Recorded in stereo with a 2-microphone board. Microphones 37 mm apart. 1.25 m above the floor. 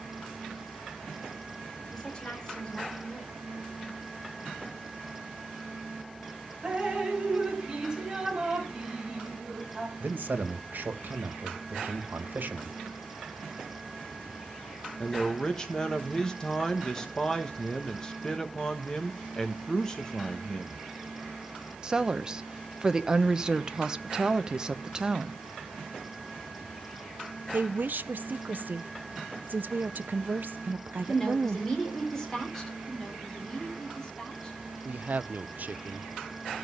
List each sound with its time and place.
1.9 s a woman speaking: 20° left (ahead or behind), 5.5 m
6.6 s dripping: 15° right (ahead or behind), 4 m
10.0 s a man speaking: 60° right (ahead or behind), 1.8 m
15.0 s a man speaking: 20° left (ahead or behind), 1.3 m
21.8 s a woman speaking: 20° right (ahead or behind), 0.9 m
27.5 s a woman speaking: 60° right (ahead or behind), 0.7 m
31.1 s a woman speaking: 15° left (ahead or behind), 4.5 m
32.9 s a woman speaking: 15° left (ahead or behind), 3.5 m
34.9 s a woman speaking: 50° right (ahead or behind), 0.6 m